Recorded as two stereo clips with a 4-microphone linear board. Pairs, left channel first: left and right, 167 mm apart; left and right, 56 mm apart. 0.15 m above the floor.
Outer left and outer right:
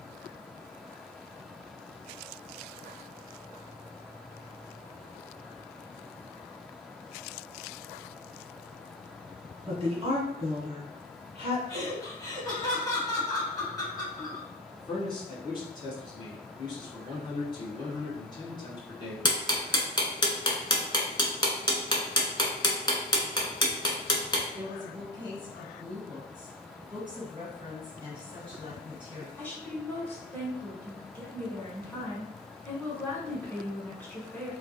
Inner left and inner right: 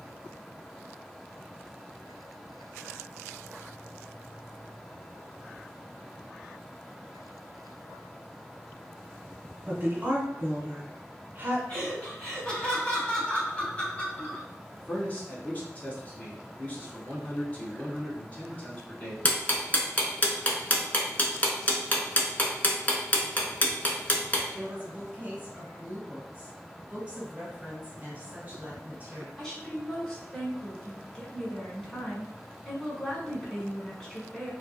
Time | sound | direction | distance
9.7 | a woman speaking | 35° right (ahead or behind) | 1.2 m
11.7 | laughter | 20° left (ahead or behind) | 1.4 m
14.7 | a man speaking | 25° left (ahead or behind) | 1.2 m
19.2 | ticking | 25° left (ahead or behind) | 0.7 m
24.5 | a woman speaking | 25° right (ahead or behind) | 1.6 m
29.4 | a woman speaking | 10° left (ahead or behind) | 1.1 m